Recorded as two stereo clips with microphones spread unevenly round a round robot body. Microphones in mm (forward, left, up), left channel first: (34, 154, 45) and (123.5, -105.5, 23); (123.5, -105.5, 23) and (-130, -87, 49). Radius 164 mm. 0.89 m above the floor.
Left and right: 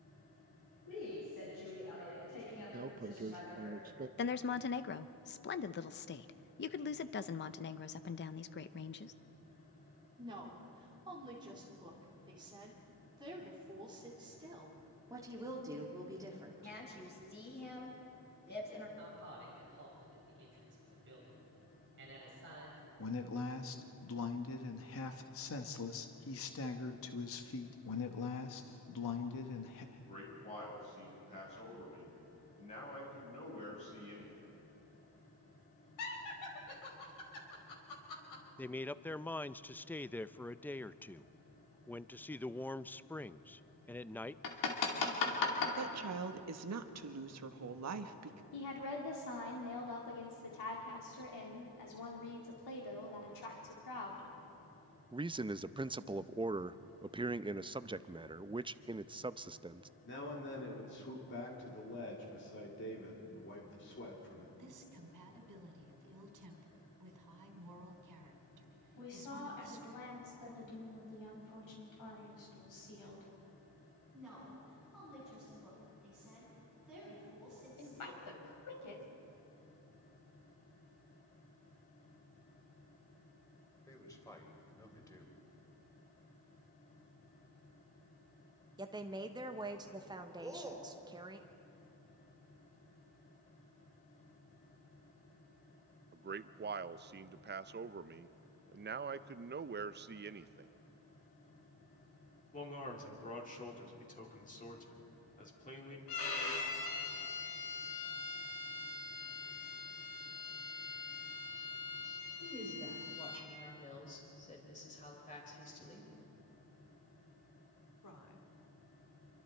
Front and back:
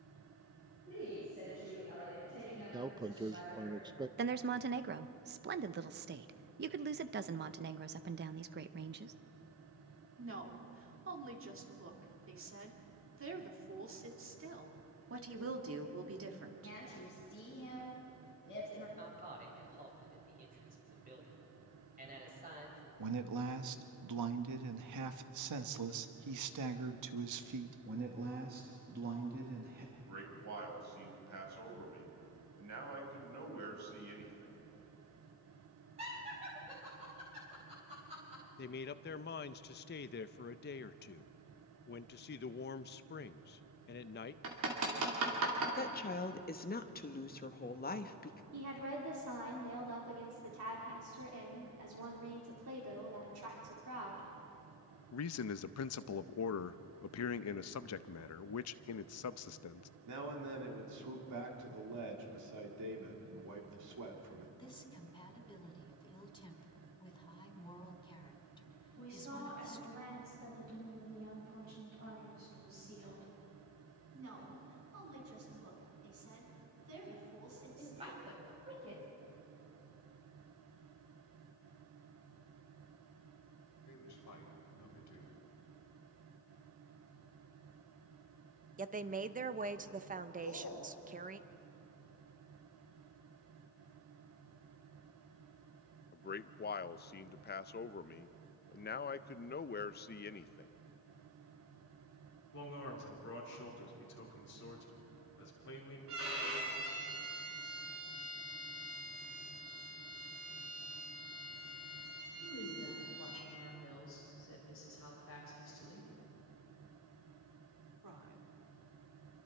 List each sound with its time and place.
0.9 s a woman speaking: 105° left, 9 m; by 3.7 s 115° left, 7 m
2.7 s a man speaking: 110° right, 0.6 m
4.2 s a woman speaking: 145° left, 0.6 m
10.2 s a woman speaking: 145° right, 2.5 m
15.1 s a woman speaking: 150° right, 2 m
16.6 s a woman speaking: 55° left, 8 m
19.0 s a man speaking: 125° right, 4.5 m
23.0 s a man speaking: 160° left, 0.9 m
27.9 s a man speaking: 115° left, 1.1 m
29.9 s a man speaking: straight behind, 4.5 m
36.0 s laughter: 105° left, 4.5 m
38.6 s a man speaking: 20° left, 0.5 m
44.4 s hammering: 130° left, 2.5 m
45.8 s a woman speaking: 55° right, 1.2 m
48.5 s a woman speaking: 130° left, 1.9 m
55.1 s a man speaking: straight ahead, 0.6 m
60.0 s a man speaking: 165° left, 3 m
64.6 s a woman speaking: 80° right, 3.5 m
69.0 s a woman speaking: 115° left, 7 m
74.1 s a woman speaking: 160° right, 8.5 m
77.8 s a woman speaking: 100° left, 4.5 m
83.9 s a man speaking: 30° left, 3.5 m
88.8 s a woman speaking: 135° right, 0.9 m
90.4 s a man speaking: 10° left, 3 m
96.1 s a man speaking: 35° right, 0.7 m
102.5 s a man speaking: 45° left, 3 m
106.1 s a violin: 125° left, 3 m
112.4 s a woman speaking: 45° left, 4 m
118.0 s a woman speaking: 150° left, 2.5 m